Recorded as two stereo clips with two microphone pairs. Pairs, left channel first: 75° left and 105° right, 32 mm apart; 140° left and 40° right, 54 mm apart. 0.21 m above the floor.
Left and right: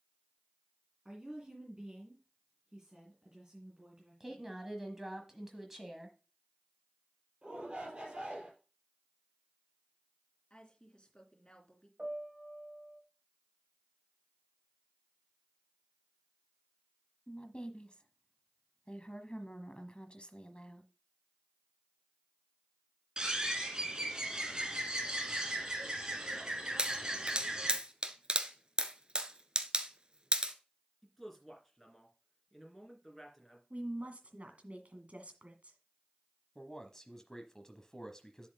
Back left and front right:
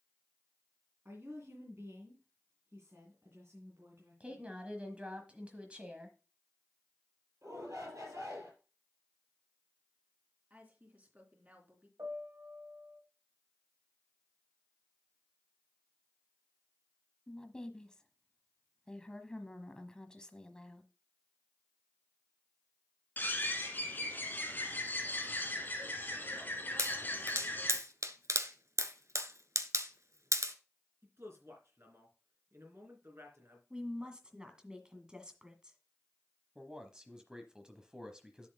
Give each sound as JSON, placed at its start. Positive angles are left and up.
{"t": 1.1, "sound": "a woman speaking", "azimuth_deg": -55, "distance_m": 2.5}
{"t": 4.2, "sound": "a woman speaking", "azimuth_deg": -50, "distance_m": 1.2}
{"t": 7.4, "sound": "a shout", "azimuth_deg": -60, "distance_m": 4.0}
{"t": 10.5, "sound": "a woman speaking", "azimuth_deg": 15, "distance_m": 3.0}
{"t": 12.0, "sound": "a piano", "azimuth_deg": -50, "distance_m": 4.0}
{"t": 17.3, "sound": "a woman speaking", "azimuth_deg": 75, "distance_m": 1.1}
{"t": 23.2, "sound": "a bird", "azimuth_deg": -170, "distance_m": 1.7}
{"t": 26.8, "sound": "a pop", "azimuth_deg": -55, "distance_m": 0.7}
{"t": 31.0, "sound": "a man speaking", "azimuth_deg": -15, "distance_m": 3.0}
{"t": 33.7, "sound": "a woman speaking", "azimuth_deg": -105, "distance_m": 1.5}
{"t": 36.5, "sound": "a man speaking", "azimuth_deg": 20, "distance_m": 1.0}